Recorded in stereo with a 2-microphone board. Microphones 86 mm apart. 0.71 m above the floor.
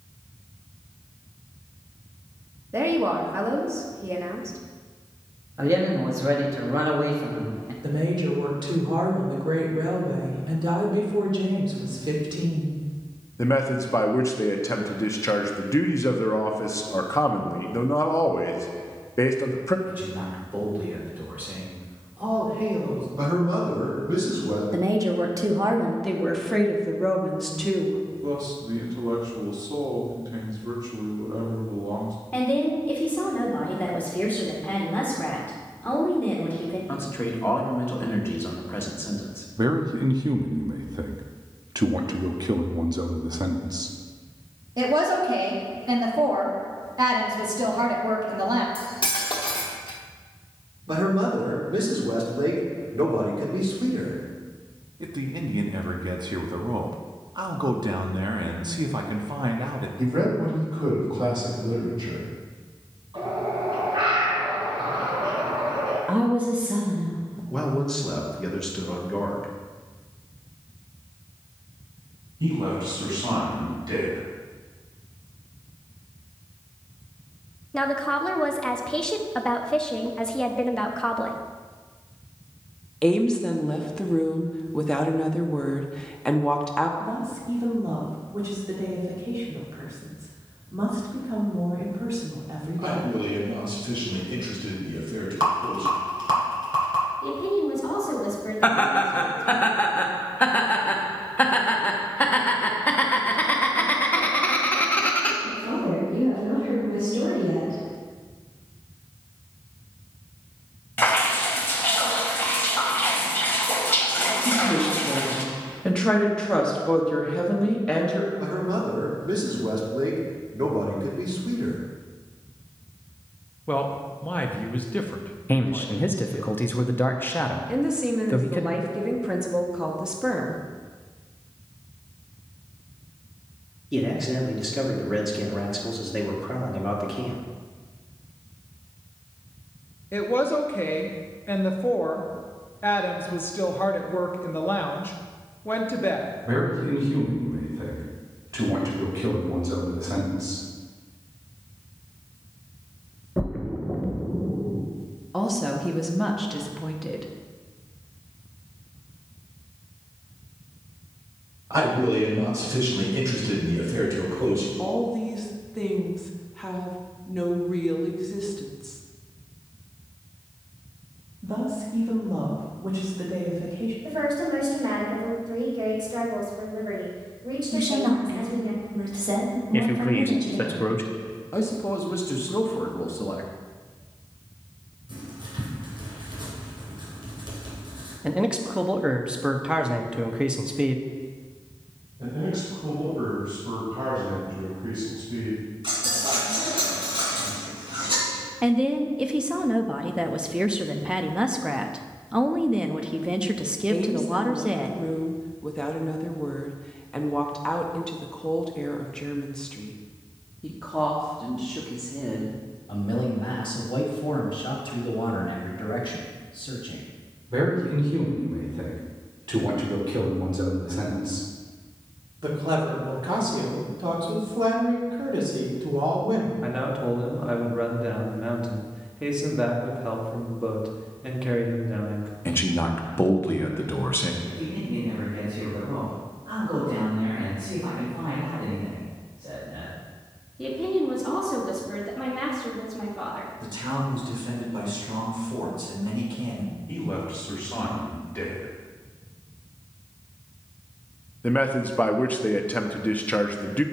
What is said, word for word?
There you are, fellows, he announced. Yemen was ready to run away from him. The Major worked too hard on the Great Railway and died before James was fifteen. The methods by which they attempt to discharge the duties of their office are commonly, though not always, based on the privilege. She knocked boldly at the door, saying, "All hail." But her mother, Missus Webb. The Major worked too hard on it. They were afraid of the Romans, too. Thus, the intellectual soul contains virtually whatever belongs. And then, if he saw nobody that was fiercer than Paddy Muskrat, only then would he think. Concentrate all your mental energies on the present sentence. Very inhuman, you may think, to want to go killing one's own descendants. It was okay. In the fore, Adams was still hard at work in the lab. But her mother, Missus Westlake, nobody could be sweeter. If the Indian ever gets here with a rope, I'll go down there and see if I can find out if he read what he could of classic literature. I was a southerner. While one slept, the other stood on guard. He left Sir Simon dead. Now the cobbler was as patient about fishing as he had been about cobbling. Ames then left the room without another word and walked out. Thus even love, which is the deification of persons, must become more impersonal every day. I really am not sufficiently interested in the affair to oppose it. The opinion was also whispered that Father, you have not heard my story yet. And try to trust both your heavenly and your... But her mother, Missus Westlake, nobody could be sweeter. Well, my view is different. Hamish and his difficulties were the dark shadow. In the semen is the could... life-giving principle called the sperm. He had accidentally discovered the redskin rascals as they were prowling about the camp. It was okay, and the four, Adams was still hard at work in the lounge, went to bed. Very inhuman, you may think, to want to go killing one's own descendants. Also, he was much disappointed. I really am not sufficiently interested in the affair to oppose you. All these things have no real existence. Thus, even love, which is the deification. The first and most dramatic of the three great struggles for liberty reached the shall as we know. Ruth said. If you please, said Scrooge. I suppose Mister Snowford will select. An inexplicable urge spurred Tarzan to increasing speed. An inexplicable urge spurred Tarzan to increasing speed. And then, if he saw nobody that was fiercer than Paddy Muskrat, only then would he venture to skip to the water's edge. Room without another word, and walked out into the cold air of Jermyn Street. He coughed and shook his head. A milling mass of white forms shot through the water in every direction, searching. Very inhuman, you may think, to want to go killing one's own descendants. The clever Boccaccio talks with flattering courtesy to all women. I now told him I would run down the mountain, hasten back with help from the boat, and carry him down. And she knocked boldly at the door, saying, "The Indian never gets here with a rope. I'll go down there and see if I can find out anything," said Ned. The opinion was also whispered that my master was my father. The town was defended by strong forts and many cannon. He left Sir Simon dead. The methods by which they attempt to discharge the duty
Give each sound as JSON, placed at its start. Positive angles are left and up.
{"t": 2.7, "sound": "a woman speaking", "side_deg": -30, "distance_m": 1.1}
{"t": 5.6, "sound": "a man speaking", "side_deg": -35, "distance_m": 1.3}
{"t": 7.8, "sound": "a woman speaking", "side_deg": -60, "distance_m": 1.7}
{"t": 13.4, "sound": "a man speaking", "side_deg": 40, "distance_m": 0.7}
{"t": 19.9, "sound": "a man speaking", "side_deg": -20, "distance_m": 2.5}
{"t": 23.1, "sound": "a man speaking", "side_deg": -50, "distance_m": 2.5}
{"t": 24.7, "sound": "a woman speaking", "side_deg": -40, "distance_m": 0.8}
{"t": 26.0, "sound": "a woman speaking", "side_deg": 0, "distance_m": 1.1}
{"t": 28.2, "sound": "a man speaking", "side_deg": -45, "distance_m": 1.5}
{"t": 32.3, "sound": "a woman speaking", "side_deg": 20, "distance_m": 1.8}
{"t": 36.9, "sound": "a man speaking", "side_deg": 30, "distance_m": 1.1}
{"t": 39.6, "sound": "a man speaking", "side_deg": -50, "distance_m": 0.7}
{"t": 44.8, "sound": "a woman speaking", "side_deg": -50, "distance_m": 1.4}
{"t": 48.8, "sound": "cutlery clinking", "side_deg": 70, "distance_m": 1.0}
{"t": 50.9, "sound": "a man speaking", "side_deg": -70, "distance_m": 1.8}
{"t": 55.0, "sound": "a man speaking", "side_deg": -55, "distance_m": 0.7}
{"t": 60.0, "sound": "a man speaking", "side_deg": -70, "distance_m": 2.5}
{"t": 63.1, "sound": "a bird", "side_deg": -85, "distance_m": 2.5}
{"t": 66.1, "sound": "a woman speaking", "side_deg": -15, "distance_m": 1.2}
{"t": 67.5, "sound": "a man speaking", "side_deg": 5, "distance_m": 1.2}
{"t": 72.4, "sound": "a man speaking", "side_deg": -60, "distance_m": 3.5}
{"t": 77.7, "sound": "a woman speaking", "side_deg": 10, "distance_m": 0.6}
{"t": 83.0, "sound": "a woman speaking", "side_deg": 10, "distance_m": 0.7}
{"t": 87.0, "sound": "a woman speaking", "side_deg": -35, "distance_m": 1.9}
{"t": 92.8, "sound": "a man speaking", "side_deg": -75, "distance_m": 3.0}
{"t": 95.4, "sound": "a rattle", "side_deg": -65, "distance_m": 2.5}
{"t": 97.2, "sound": "a woman speaking", "side_deg": 40, "distance_m": 1.6}
{"t": 98.6, "sound": "laughter", "side_deg": 20, "distance_m": 0.9}
{"t": 105.4, "sound": "a woman speaking", "side_deg": -65, "distance_m": 3.5}
{"t": 111.0, "sound": "dripping", "side_deg": 25, "distance_m": 0.9}
{"t": 114.5, "sound": "a woman speaking", "side_deg": 10, "distance_m": 1.2}
{"t": 118.4, "sound": "a man speaking", "side_deg": -50, "distance_m": 1.4}
{"t": 123.7, "sound": "a man speaking", "side_deg": 20, "distance_m": 0.6}
{"t": 125.5, "sound": "a man speaking", "side_deg": 25, "distance_m": 0.6}
{"t": 127.7, "sound": "a woman speaking", "side_deg": -10, "distance_m": 0.9}
{"t": 133.9, "sound": "a man speaking", "side_deg": 0, "distance_m": 1.1}
{"t": 140.1, "sound": "a woman speaking", "side_deg": 25, "distance_m": 0.8}
{"t": 146.4, "sound": "a man speaking", "side_deg": -45, "distance_m": 3.0}
{"t": 153.4, "sound": "a splash", "side_deg": -5, "distance_m": 1.4}
{"t": 155.3, "sound": "a woman speaking", "side_deg": 0, "distance_m": 0.9}
{"t": 161.7, "sound": "a man speaking", "side_deg": -40, "distance_m": 3.0}
{"t": 164.8, "sound": "a woman speaking", "side_deg": 5, "distance_m": 1.0}
{"t": 171.4, "sound": "a woman speaking", "side_deg": -35, "distance_m": 1.3}
{"t": 174.0, "sound": "a woman speaking", "side_deg": -55, "distance_m": 2.5}
{"t": 177.7, "sound": "a woman speaking", "side_deg": -55, "distance_m": 1.9}
{"t": 179.7, "sound": "a man speaking", "side_deg": 25, "distance_m": 0.5}
{"t": 181.5, "sound": "a man speaking", "side_deg": 35, "distance_m": 0.9}
{"t": 185.1, "sound": "writing", "side_deg": -75, "distance_m": 3.0}
{"t": 188.2, "sound": "a man speaking", "side_deg": -10, "distance_m": 0.6}
{"t": 192.2, "sound": "a man speaking", "side_deg": -75, "distance_m": 3.5}
{"t": 195.8, "sound": "a dropped coin", "side_deg": -75, "distance_m": 3.5}
{"t": 198.6, "sound": "a woman speaking", "side_deg": -10, "distance_m": 0.5}
{"t": 203.9, "sound": "a woman speaking", "side_deg": 10, "distance_m": 0.7}
{"t": 210.6, "sound": "a woman speaking", "side_deg": 0, "distance_m": 0.9}
{"t": 212.9, "sound": "a man speaking", "side_deg": 65, "distance_m": 1.3}
{"t": 217.5, "sound": "a man speaking", "side_deg": -65, "distance_m": 2.5}
{"t": 222.4, "sound": "a man speaking", "side_deg": -65, "distance_m": 1.6}
{"t": 226.6, "sound": "a man speaking", "side_deg": -10, "distance_m": 1.3}
{"t": 232.4, "sound": "a man speaking", "side_deg": 30, "distance_m": 0.8}
{"t": 234.4, "sound": "a man speaking", "side_deg": -70, "distance_m": 3.5}
{"t": 240.6, "sound": "a woman speaking", "side_deg": 0, "distance_m": 1.2}
{"t": 243.6, "sound": "a man speaking", "side_deg": -65, "distance_m": 2.5}
{"t": 246.9, "sound": "a man speaking", "side_deg": 25, "distance_m": 2.0}
{"t": 251.4, "sound": "a man speaking", "side_deg": 20, "distance_m": 0.6}